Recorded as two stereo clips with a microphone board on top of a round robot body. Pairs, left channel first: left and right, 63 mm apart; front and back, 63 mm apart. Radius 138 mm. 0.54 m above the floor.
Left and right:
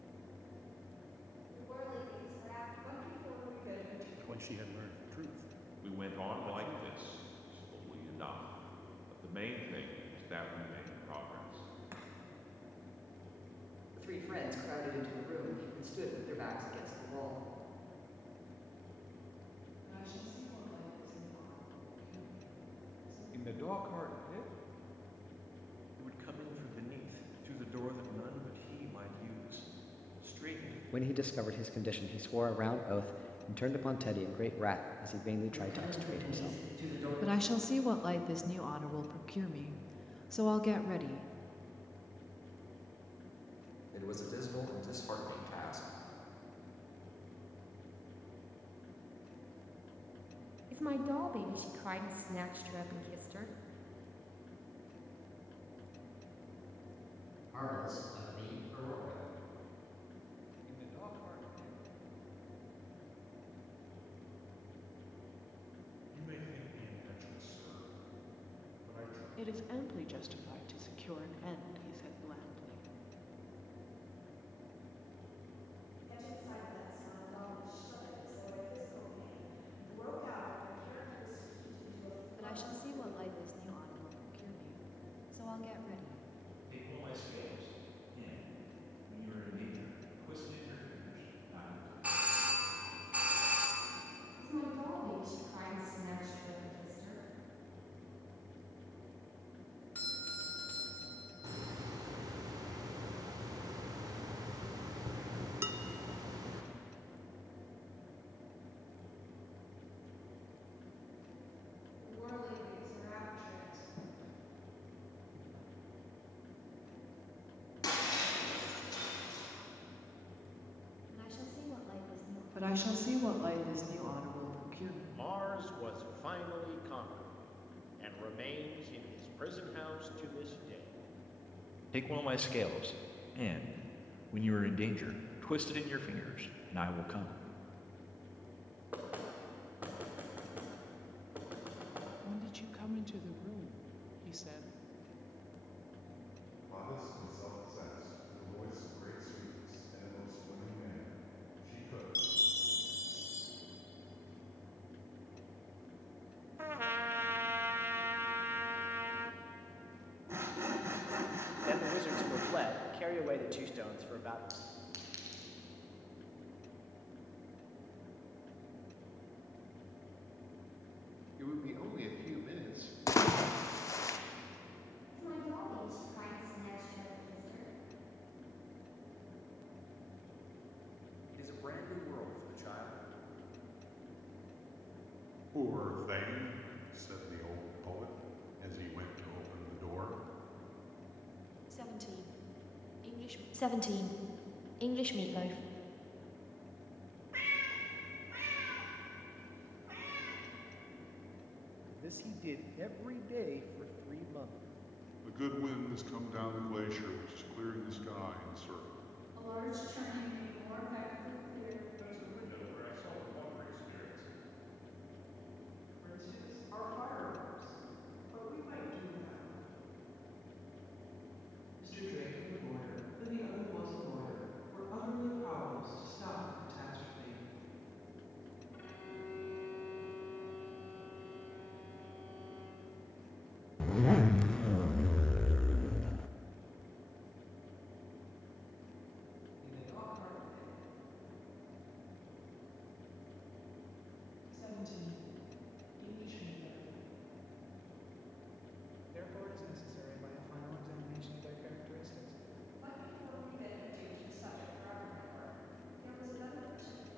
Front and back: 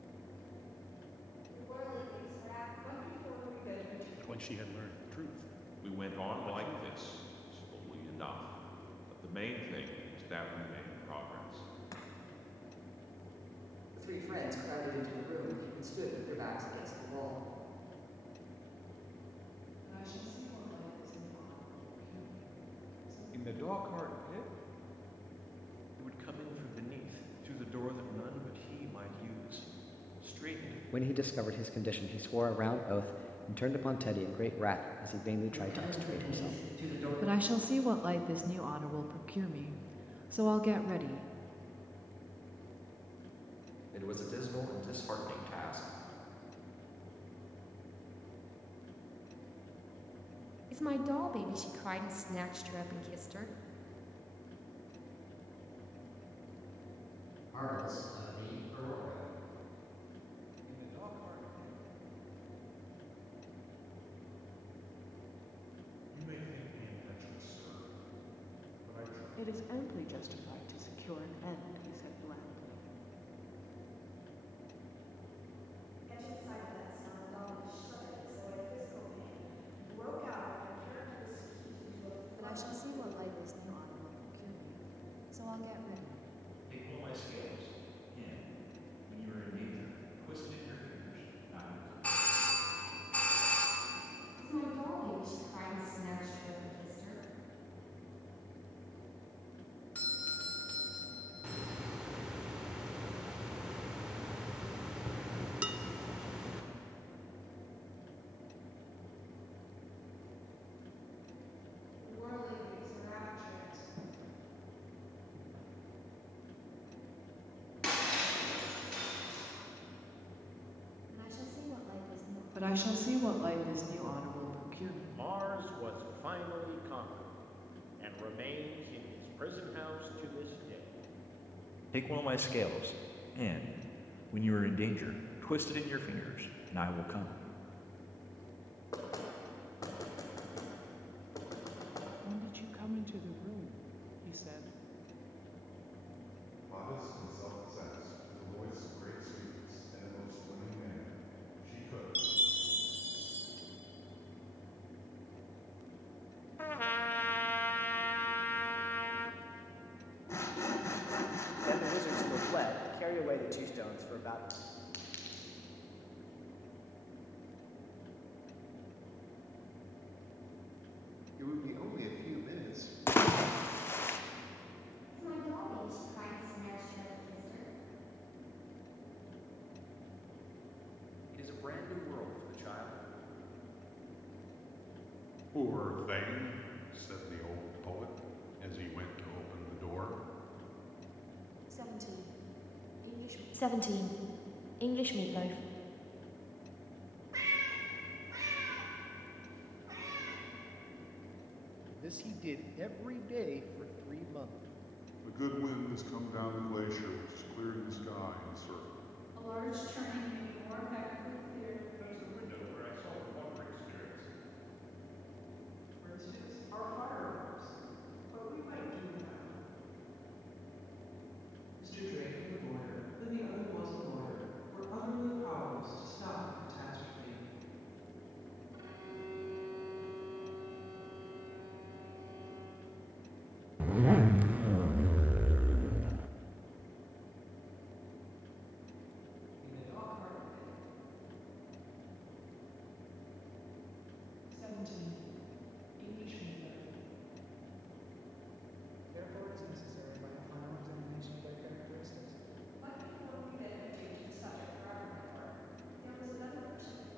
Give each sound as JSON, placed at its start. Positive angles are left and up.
{"t": 1.5, "sound": "a woman speaking", "azimuth_deg": 25, "distance_m": 3.0}
{"t": 2.8, "sound": "a woman speaking", "azimuth_deg": -50, "distance_m": 3.5}
{"t": 4.2, "sound": "a man speaking", "azimuth_deg": -70, "distance_m": 0.8}
{"t": 5.8, "sound": "a man speaking", "azimuth_deg": -80, "distance_m": 1.2}
{"t": 11.9, "sound": "chopping", "azimuth_deg": -35, "distance_m": 0.7}
{"t": 14.0, "sound": "a woman speaking", "azimuth_deg": -150, "distance_m": 2.5}
{"t": 19.8, "sound": "a woman speaking", "azimuth_deg": 30, "distance_m": 5.0}
{"t": 23.3, "sound": "a man speaking", "azimuth_deg": 55, "distance_m": 1.0}
{"t": 26.0, "sound": "a man speaking", "azimuth_deg": -125, "distance_m": 1.5}
{"t": 30.9, "sound": "a man speaking", "azimuth_deg": 40, "distance_m": 0.6}
{"t": 35.5, "sound": "a man speaking", "azimuth_deg": -115, "distance_m": 4.5}
{"t": 37.2, "sound": "a woman speaking", "azimuth_deg": 160, "distance_m": 0.6}
{"t": 43.9, "sound": "a man speaking", "azimuth_deg": 65, "distance_m": 1.9}
{"t": 50.7, "sound": "a woman speaking", "azimuth_deg": -110, "distance_m": 1.1}
{"t": 57.5, "sound": "a man speaking", "azimuth_deg": 0, "distance_m": 4.0}
{"t": 60.7, "sound": "a man speaking", "azimuth_deg": 155, "distance_m": 2.0}
{"t": 66.1, "sound": "a man speaking", "azimuth_deg": -130, "distance_m": 2.0}
{"t": 69.4, "sound": "a woman speaking", "azimuth_deg": 20, "distance_m": 1.1}
{"t": 76.1, "sound": "a woman speaking", "azimuth_deg": 80, "distance_m": 2.5}
{"t": 82.4, "sound": "a woman speaking", "azimuth_deg": 155, "distance_m": 1.1}
{"t": 86.7, "sound": "a man speaking", "azimuth_deg": -90, "distance_m": 4.5}
{"t": 92.0, "sound": "a doorbell", "azimuth_deg": -45, "distance_m": 1.2}
{"t": 94.4, "sound": "a woman speaking", "azimuth_deg": -80, "distance_m": 4.5}
{"t": 100.0, "sound": "a doorbell", "azimuth_deg": 50, "distance_m": 1.4}
{"t": 101.4, "sound": "a hiss", "azimuth_deg": -100, "distance_m": 1.0}
{"t": 105.6, "sound": "dishes clattering", "azimuth_deg": -120, "distance_m": 0.6}
{"t": 112.0, "sound": "a woman speaking", "azimuth_deg": 25, "distance_m": 4.0}
{"t": 114.0, "sound": "footsteps", "azimuth_deg": 135, "distance_m": 1.1}
{"t": 117.8, "sound": "breaking glass", "azimuth_deg": 80, "distance_m": 3.0}
{"t": 121.1, "sound": "a woman speaking", "azimuth_deg": 155, "distance_m": 1.5}
{"t": 122.5, "sound": "a woman speaking", "azimuth_deg": -130, "distance_m": 1.3}
{"t": 125.1, "sound": "a man speaking", "azimuth_deg": 160, "distance_m": 1.2}
{"t": 131.9, "sound": "a man speaking", "azimuth_deg": 30, "distance_m": 0.9}
{"t": 138.9, "sound": "knocking", "azimuth_deg": -25, "distance_m": 1.3}
{"t": 142.2, "sound": "a woman speaking", "azimuth_deg": -170, "distance_m": 0.8}
{"t": 146.7, "sound": "a man speaking", "azimuth_deg": 55, "distance_m": 2.0}
{"t": 152.2, "sound": "a chime", "azimuth_deg": 125, "distance_m": 1.1}
{"t": 156.6, "sound": "a trumpet", "azimuth_deg": -50, "distance_m": 0.6}
{"t": 160.3, "sound": "sawing", "azimuth_deg": -45, "distance_m": 0.8}
{"t": 161.7, "sound": "a man speaking", "azimuth_deg": -20, "distance_m": 1.1}
{"t": 164.5, "sound": "a clink", "azimuth_deg": -55, "distance_m": 1.5}
{"t": 171.4, "sound": "a man speaking", "azimuth_deg": -150, "distance_m": 1.5}
{"t": 173.1, "sound": "a splash", "azimuth_deg": 55, "distance_m": 0.6}
{"t": 175.1, "sound": "a woman speaking", "azimuth_deg": 55, "distance_m": 4.5}
{"t": 181.3, "sound": "a man speaking", "azimuth_deg": 60, "distance_m": 1.7}
{"t": 185.5, "sound": "a man speaking", "azimuth_deg": -65, "distance_m": 1.4}
{"t": 191.7, "sound": "a woman speaking", "azimuth_deg": 180, "distance_m": 1.4}
{"t": 193.5, "sound": "a woman speaking", "azimuth_deg": 35, "distance_m": 1.0}
{"t": 197.3, "sound": "a cat meowing", "azimuth_deg": -140, "distance_m": 0.8}
{"t": 201.9, "sound": "a man speaking", "azimuth_deg": -120, "distance_m": 0.7}
{"t": 205.2, "sound": "a man speaking", "azimuth_deg": -10, "distance_m": 1.2}
{"t": 209.3, "sound": "a woman speaking", "azimuth_deg": -105, "distance_m": 4.0}
{"t": 212.0, "sound": "a man speaking", "azimuth_deg": 60, "distance_m": 3.5}
{"t": 216.0, "sound": "a woman speaking", "azimuth_deg": 35, "distance_m": 5.0}
{"t": 221.8, "sound": "a woman speaking", "azimuth_deg": 25, "distance_m": 4.0}
{"t": 228.7, "sound": "a violin", "azimuth_deg": 155, "distance_m": 1.5}
{"t": 233.8, "sound": "a zipper", "azimuth_deg": 155, "distance_m": 0.6}
{"t": 239.6, "sound": "a man speaking", "azimuth_deg": 50, "distance_m": 4.5}
{"t": 244.5, "sound": "a woman speaking", "azimuth_deg": 75, "distance_m": 3.0}
{"t": 249.1, "sound": "a man speaking", "azimuth_deg": -170, "distance_m": 2.0}
{"t": 252.8, "sound": "a woman speaking", "azimuth_deg": -135, "distance_m": 4.0}